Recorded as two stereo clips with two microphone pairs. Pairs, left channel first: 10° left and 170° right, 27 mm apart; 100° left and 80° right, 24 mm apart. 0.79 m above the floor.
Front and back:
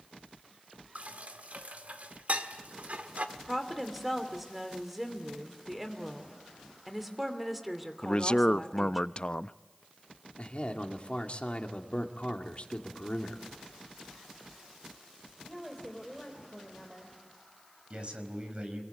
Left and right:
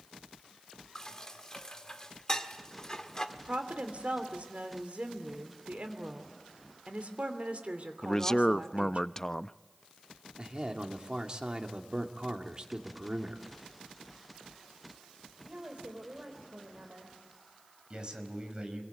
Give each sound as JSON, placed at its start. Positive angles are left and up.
{"t": 0.9, "sound": "dishes clattering", "azimuth_deg": 165, "distance_m": 1.4}
{"t": 3.4, "sound": "a woman speaking", "azimuth_deg": -85, "distance_m": 2.5}
{"t": 8.0, "sound": "a man speaking", "azimuth_deg": 40, "distance_m": 0.5}
{"t": 10.4, "sound": "a man speaking", "azimuth_deg": -30, "distance_m": 2.0}
{"t": 15.5, "sound": "a woman speaking", "azimuth_deg": -80, "distance_m": 3.5}
{"t": 17.9, "sound": "a man speaking", "azimuth_deg": -125, "distance_m": 4.5}